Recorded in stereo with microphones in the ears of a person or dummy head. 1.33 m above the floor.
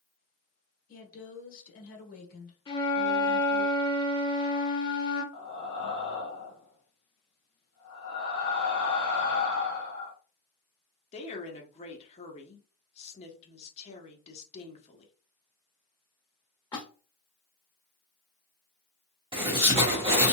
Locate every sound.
0.9 s a woman speaking: 45° left (ahead or behind), 1.3 m
2.7 s a flute: 20° left (ahead or behind), 0.6 m
5.3 s breathing: 70° left (ahead or behind), 1.0 m
11.1 s a woman speaking: 35° left (ahead or behind), 1.0 m
16.7 s a splash: 20° left (ahead or behind), 1.2 m
19.3 s writing: 25° right (ahead or behind), 1.1 m